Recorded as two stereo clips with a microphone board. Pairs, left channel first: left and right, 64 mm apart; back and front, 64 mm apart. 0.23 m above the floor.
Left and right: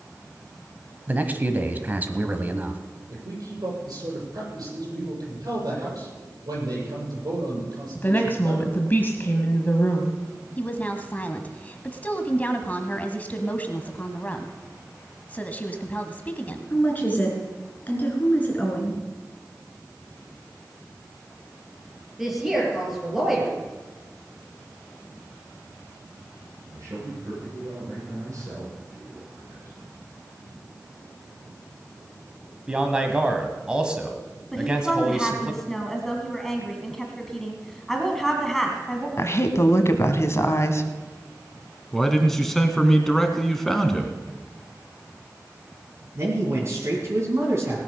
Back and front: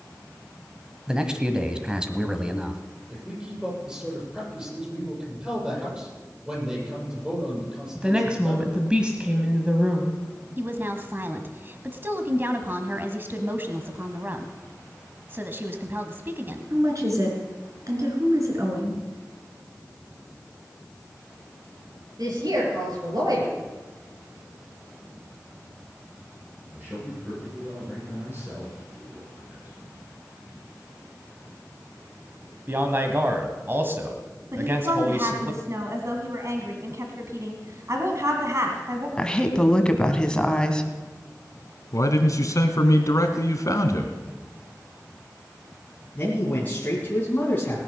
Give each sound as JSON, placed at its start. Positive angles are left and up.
{"t": 1.1, "sound": "a man speaking", "azimuth_deg": -65, "distance_m": 1.2}
{"t": 3.1, "sound": "a man speaking", "azimuth_deg": -75, "distance_m": 7.0}
{"t": 8.0, "sound": "a woman speaking", "azimuth_deg": 65, "distance_m": 1.4}
{"t": 10.6, "sound": "a woman speaking", "azimuth_deg": 35, "distance_m": 1.2}
{"t": 16.7, "sound": "a woman speaking", "azimuth_deg": 25, "distance_m": 3.5}
{"t": 22.2, "sound": "a woman speaking", "azimuth_deg": -5, "distance_m": 5.5}
{"t": 26.7, "sound": "a man speaking", "azimuth_deg": -55, "distance_m": 8.0}
{"t": 32.7, "sound": "a man speaking", "azimuth_deg": -25, "distance_m": 1.4}
{"t": 34.5, "sound": "a woman speaking", "azimuth_deg": 5, "distance_m": 1.8}
{"t": 39.2, "sound": "a woman speaking", "azimuth_deg": 110, "distance_m": 1.3}
{"t": 41.9, "sound": "a man speaking", "azimuth_deg": 175, "distance_m": 1.7}
{"t": 46.1, "sound": "a man speaking", "azimuth_deg": -125, "distance_m": 2.5}